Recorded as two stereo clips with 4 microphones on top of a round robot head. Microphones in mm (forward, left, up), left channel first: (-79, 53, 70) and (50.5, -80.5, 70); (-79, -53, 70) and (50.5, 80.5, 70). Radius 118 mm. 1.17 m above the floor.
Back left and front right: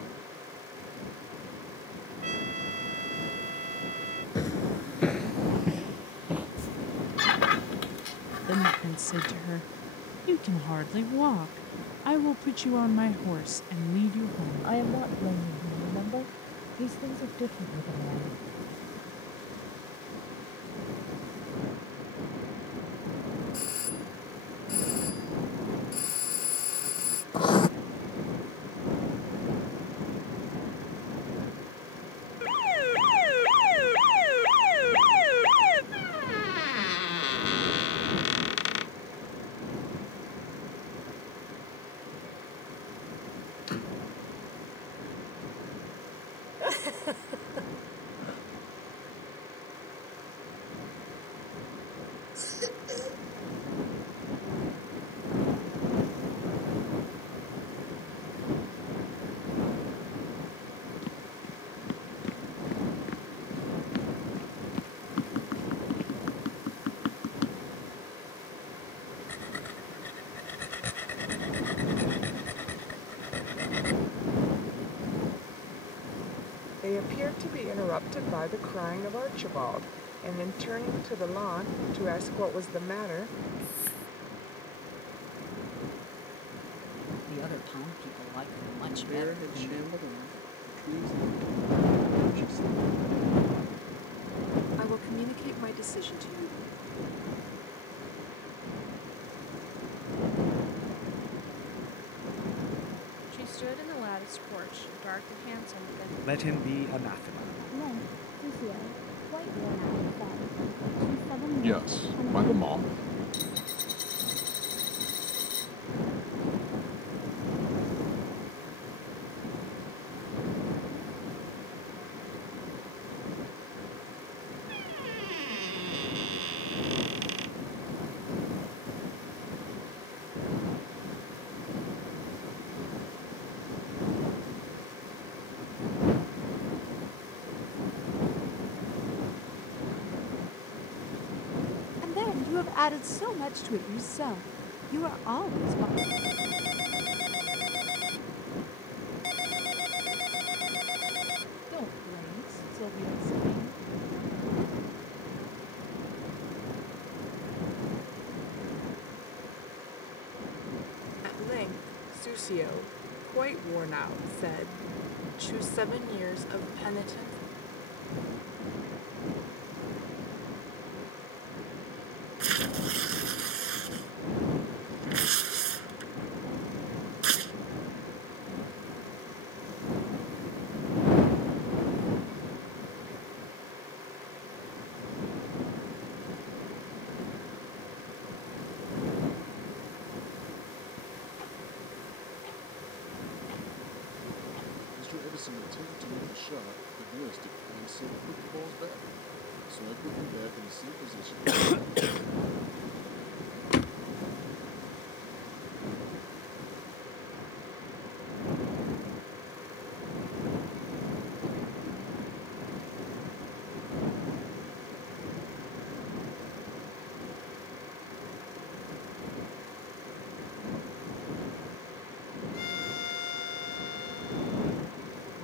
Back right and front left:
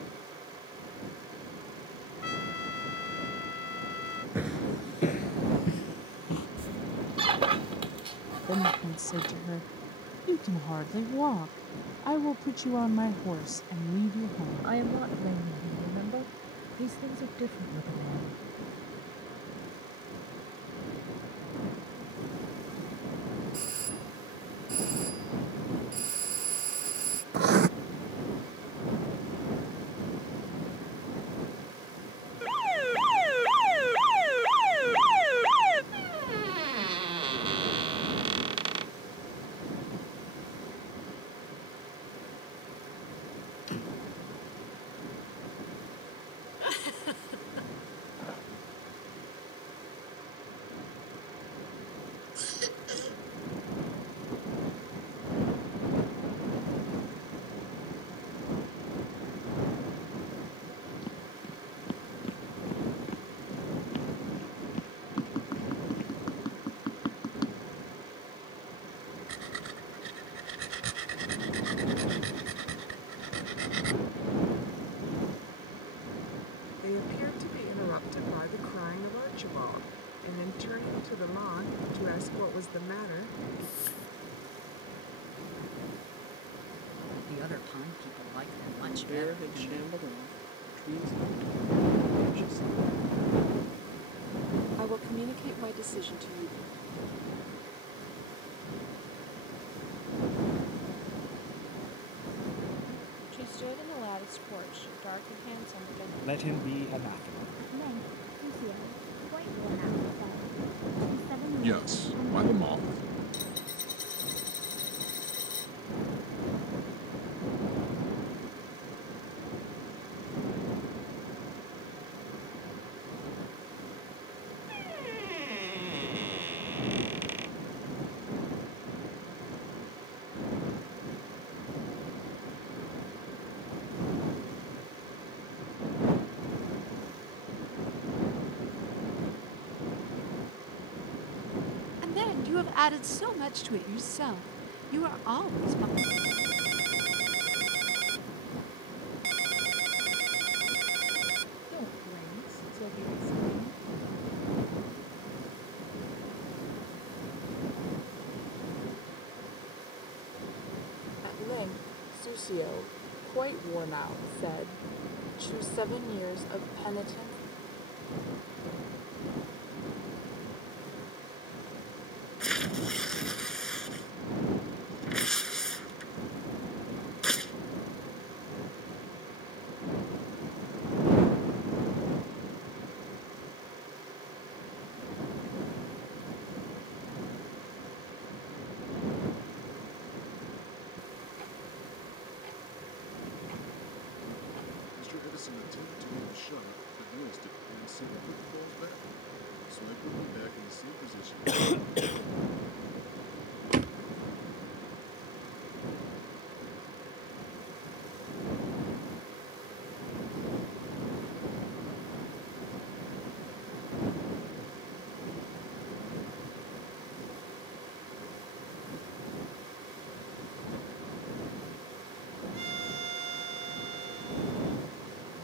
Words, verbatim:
The nutman said to her, "You can hardly walk. I will put you on my horse and lead you home." "I am not blaming him, remember? These things are different with a man." They appeared to be interrupted by the crying of Archibald, and in turning to the lawn to ask what was the matter, the other town people liked them much better. The bear had shambled on, the trees anxiously. I will communicate my decision to you. She stood in the latticed porch, dark and handsome. Let him be anathema. No, Lucia, quite warm and fine. Yes, by the moth. You have added so much to it yourself. You are always... Don't brains, Sylvia exclaimed. At length, Soussio, quite worn out, said, "Choose seven years of penitence." Mister Edison attempted to make a shot, but missed it and sent quick balls back. So I put him back in the same position.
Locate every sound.
2.2 s a trumpet: 95° right
4.3 s footsteps: 100° left; by 6.5 s 130° right
6.6 s a squeak: 110° left
8.5 s a woman speaking: 155° left
14.6 s a woman speaking: 75° left
23.5 s a doorbell: 90° left
27.3 s writing: 70° left
32.4 s an alarm: 135° left
35.9 s a squeak: 105° left
43.7 s a door slam: 175° left
46.6 s a giggle: 120° right
48.2 s a thud: 145° left
52.4 s a baby crying: 30° left
61.0 s footsteps: 160° left; by 66.1 s 175° right
65.2 s tapping: 155° left
69.3 s breathing: 55° left
76.8 s a woman speaking: 140° right
83.6 s a whoosh: 145° right
87.3 s a woman speaking: 70° left
88.8 s a woman speaking: 5° right
94.8 s a woman speaking: 110° left
103.3 s a woman speaking: 165° left
106.2 s a man speaking: 170° left
107.6 s a woman speaking: 65° left
111.6 s a man speaking: 40° left
113.3 s a dropped coin: straight behind
124.7 s a squeak: 35° right
142.0 s a woman speaking: 55° left
146.0 s a ringtone: 65° left
151.7 s a woman speaking: 175° right
161.2 s a woman speaking: 160° left
172.4 s tearing paper: 45° right
191.0 s ticking: 85° left
195.0 s a man speaking: 110° right
201.5 s a cough: 175° left
203.7 s a door slam: 95° left
222.5 s a violin: 95° left